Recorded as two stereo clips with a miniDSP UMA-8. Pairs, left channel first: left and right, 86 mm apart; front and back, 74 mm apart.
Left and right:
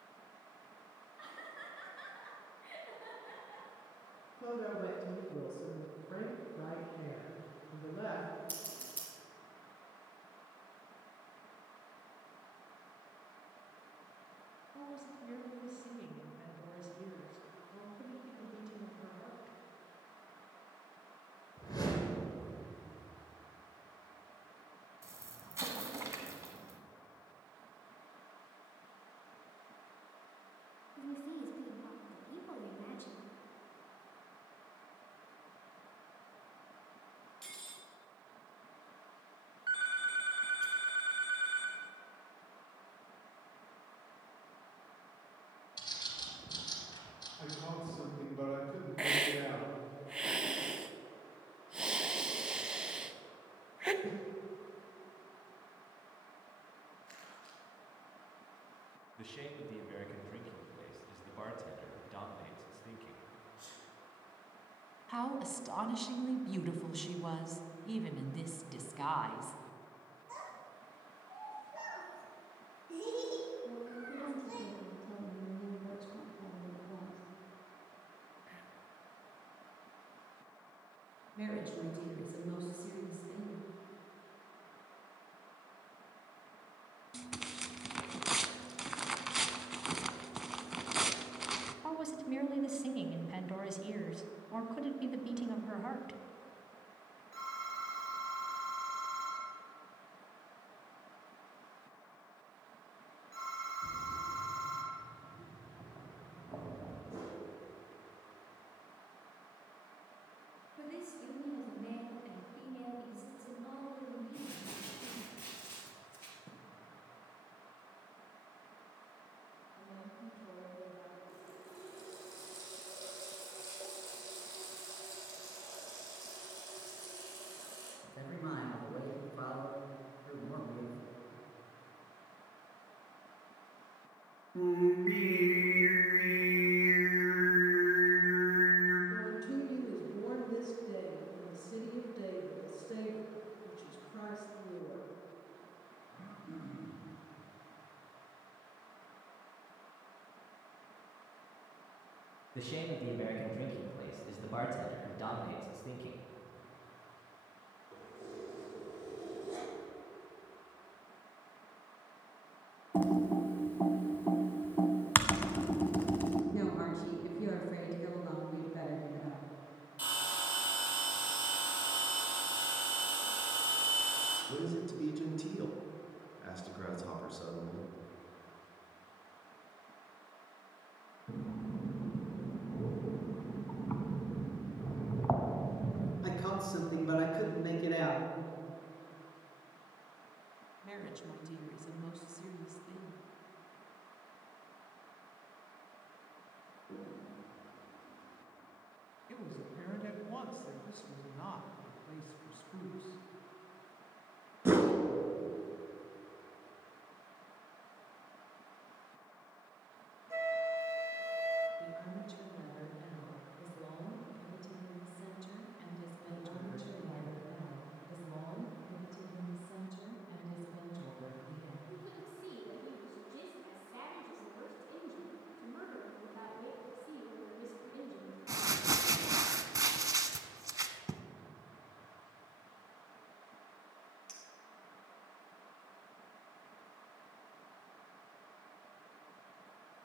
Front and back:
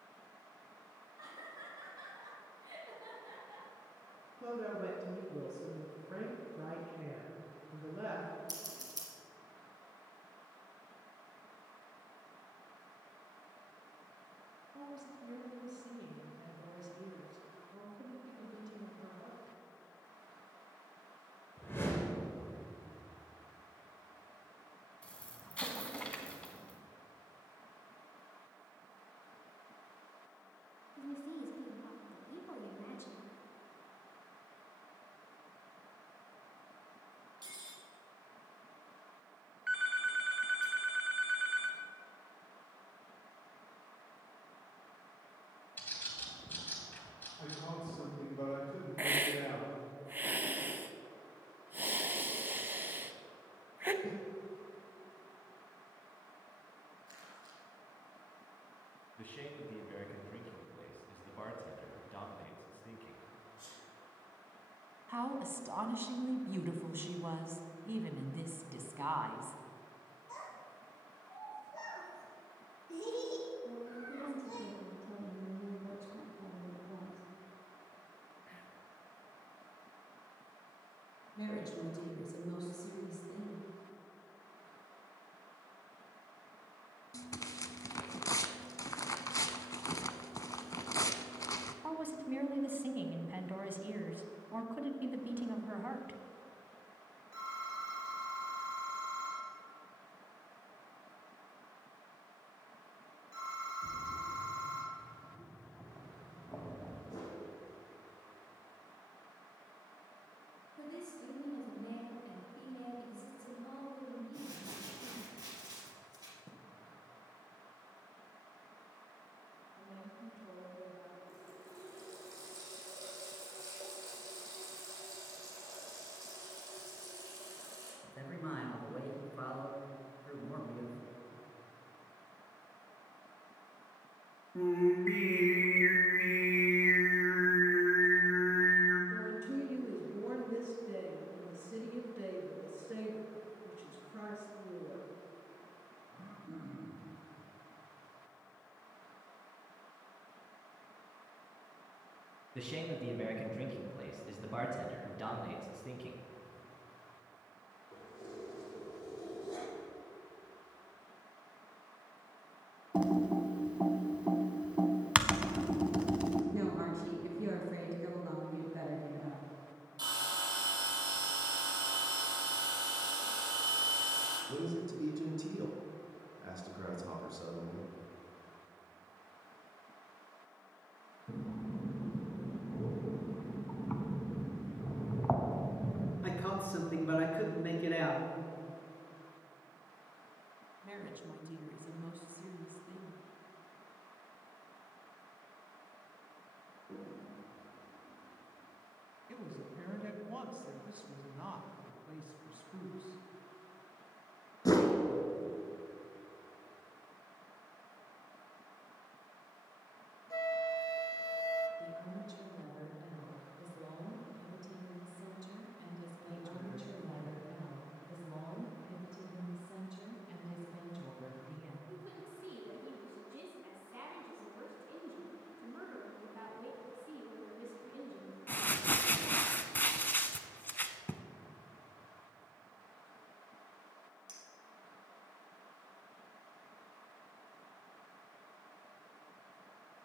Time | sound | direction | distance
1.2 | laughter | 165° right | 2.5 m
4.4 | a woman speaking | 140° left | 2 m
8.5 | scissors | 155° left | 2.5 m
14.7 | a woman speaking | 170° right | 3 m
21.6 | a whoosh | 55° left | 2.5 m
25.0 | an explosion | 65° right | 1.5 m
31.0 | a woman speaking | 40° left | 1.9 m
37.4 | cutlery clinking | 175° left | 2.5 m
39.7 | a phone ringing | 100° right | 1.7 m
45.8 | a bird | 60° left | 2.5 m
47.4 | a man speaking | 10° right | 6 m
49.0 | a hiss | 160° right | 0.8 m
54.0 | a snare drum | 25° right | 3 m
57.1 | crumpling | 170° left | 4 m
59.2 | a man speaking | 15° left | 1.7 m
63.6 | a sneeze | 15° right | 5 m
65.1 | a woman speaking | 175° left | 1.2 m
70.3 | a child speaking | 25° right | 4 m
73.7 | a woman speaking | 165° left | 1.6 m
78.5 | whispering | 40° right | 1.5 m
81.3 | a woman speaking | 20° right | 3.5 m
87.1 | tearing paper | 5° right | 0.6 m
91.8 | a woman speaking | 160° right | 1.0 m
97.3 | a phone ringing | 150° left | 3.5 m
103.8 | a splash | 55° right | 1.3 m
107.1 | a whoosh | 30° right | 5 m
110.8 | a woman speaking | 10° right | 4 m
114.3 | crumpling | 155° left | 3 m
119.8 | a woman speaking | 145° left | 2 m
121.3 | a running tap | 145° left | 4.5 m
128.0 | a man speaking | 65° left | 2.5 m
134.6 | singing | 55° left | 1.9 m
139.1 | a woman speaking | 130° left | 2.5 m
146.1 | throat clearing | 165° right | 4.5 m
152.6 | a man speaking | 110° left | 1.8 m
157.9 | keys jangling | 25° right | 4 m
162.9 | typing on a keyboard | 125° left | 0.8 m
166.5 | a woman speaking | 140° left | 3 m
170.0 | a bell | 160° right | 4.5 m
174.5 | a man speaking | straight behind | 2.5 m
181.3 | breathing | 50° left | 1.3 m
186.2 | a man speaking | 65° left | 2 m
190.8 | a woman speaking | 155° right | 1.2 m
196.9 | a toilet flushing | 100° left | 2 m
199.3 | a woman speaking | 140° left | 1.4 m
204.7 | a whoosh | 30° right | 1.4 m
210.3 | a flute | 35° right | 1.0 m
211.8 | a woman speaking | 170° left | 3 m
216.3 | a woman speaking | 105° right | 2 m
221.9 | a woman speaking | 130° right | 2 m
228.5 | crumpling | 60° right | 0.7 m
234.3 | a clink | 175° left | 3 m